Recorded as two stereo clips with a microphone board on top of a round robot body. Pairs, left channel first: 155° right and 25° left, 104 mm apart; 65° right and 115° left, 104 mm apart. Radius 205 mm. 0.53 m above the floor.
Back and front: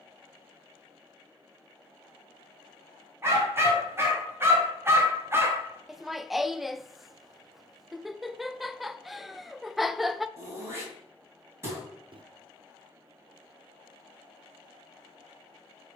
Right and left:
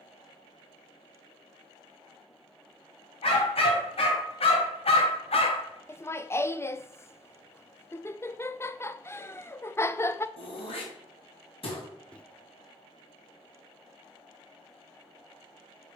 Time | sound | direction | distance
3.2 | a dog barking | 45° right | 2 m
5.9 | laughter | 65° right | 0.7 m
10.4 | throat clearing | 45° right | 3 m
12.1 | a microwave | 10° left | 0.6 m